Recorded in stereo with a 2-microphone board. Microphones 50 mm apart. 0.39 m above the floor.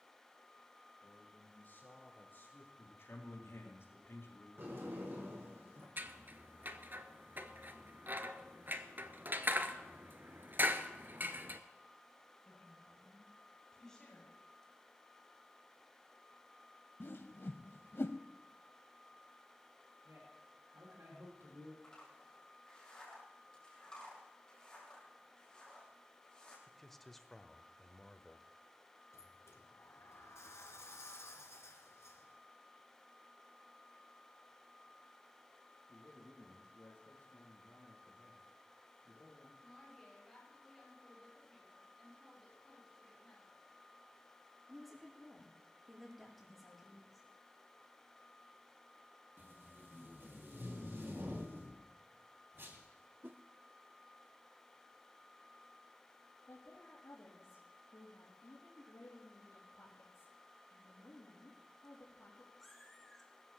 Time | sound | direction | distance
1.0 | a man speaking | 50° left (ahead or behind) | 7 m
2.8 | a man speaking | 70° left (ahead or behind) | 4 m
4.6 | a sliding door | 55° right (ahead or behind) | 4 m
6.0 | scissors | 45° right (ahead or behind) | 1.0 m
12.4 | a woman speaking | 10° left (ahead or behind) | 9.5 m
17.0 | a whoosh | 55° left (ahead or behind) | 0.8 m
20.1 | a man speaking | 75° right (ahead or behind) | 6 m
21.8 | a zipper | 20° left (ahead or behind) | 5 m
26.7 | a man speaking | 5° left (ahead or behind) | 1.1 m
29.1 | a sliding door | 85° left | 1.6 m
35.9 | a man speaking | 70° left (ahead or behind) | 4.5 m
39.6 | a woman speaking | 5° right (ahead or behind) | 8.5 m
44.7 | a woman speaking | centre (ahead or behind) | 7 m
49.4 | tape being pulled | 60° right (ahead or behind) | 3.5 m
53.2 | a whoosh | 50° right (ahead or behind) | 0.6 m
56.5 | a woman speaking | 80° left | 6 m
62.6 | a cat meowing | centre (ahead or behind) | 3 m